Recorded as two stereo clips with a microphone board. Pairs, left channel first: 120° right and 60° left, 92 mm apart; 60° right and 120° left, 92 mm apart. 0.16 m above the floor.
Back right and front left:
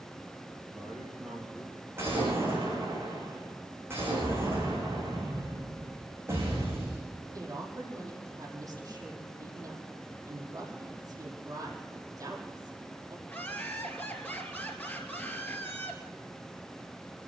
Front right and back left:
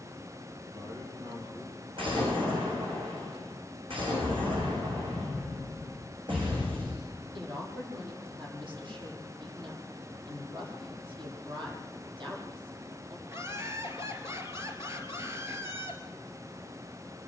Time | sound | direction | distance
0.7 | a man speaking | 145° left | 4.5 m
2.0 | an explosion | 120° left | 8.5 m
7.3 | a woman speaking | 105° left | 6 m
13.3 | laughter | 170° left | 3 m